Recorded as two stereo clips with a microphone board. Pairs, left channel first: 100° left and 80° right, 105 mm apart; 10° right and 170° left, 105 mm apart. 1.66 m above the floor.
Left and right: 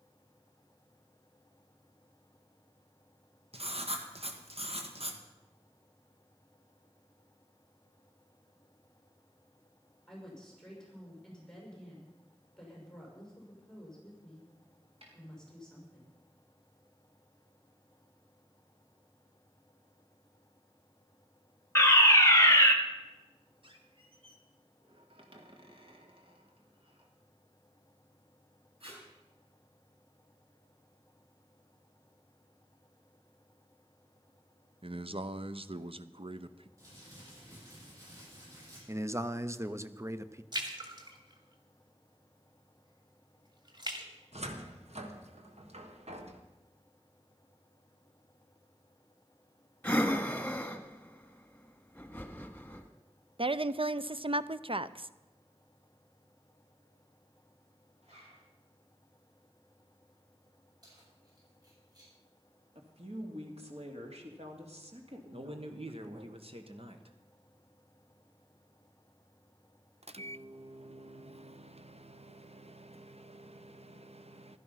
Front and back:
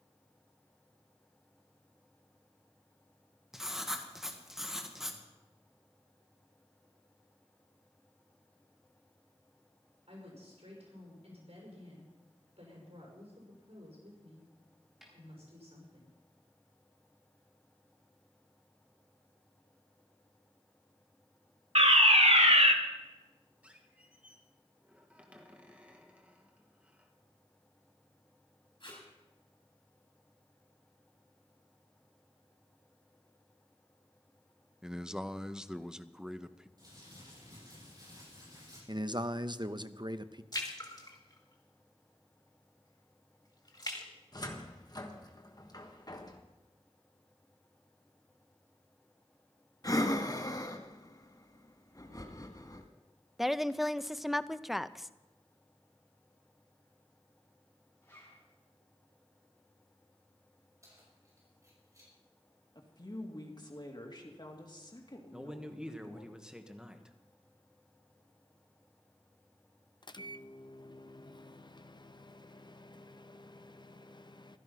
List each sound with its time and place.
3.5 s writing: 105° right, 1.7 m
10.1 s a woman speaking: 175° right, 6 m
15.0 s a snare drum: 105° right, 4 m
21.8 s a fire alarm: 160° left, 1.3 m
23.6 s a squeak: 115° right, 1.8 m
28.8 s tape being pulled: 50° right, 6 m
34.8 s a man speaking: 105° right, 0.7 m
36.8 s crumpling: 140° right, 9 m
38.9 s a man speaking: 140° right, 0.7 m
40.5 s a splash: 45° right, 2 m
44.3 s a cupboard door: 65° right, 1.5 m
49.8 s breathing: 25° left, 1.4 m
53.4 s a woman speaking: 105° right, 0.5 m
58.0 s a zipper: 80° right, 5.5 m
60.8 s keys jangling: 130° right, 6 m
62.8 s a woman speaking: 60° right, 2.5 m
65.3 s a man speaking: 105° right, 1.5 m
70.0 s a microwave: 60° right, 0.6 m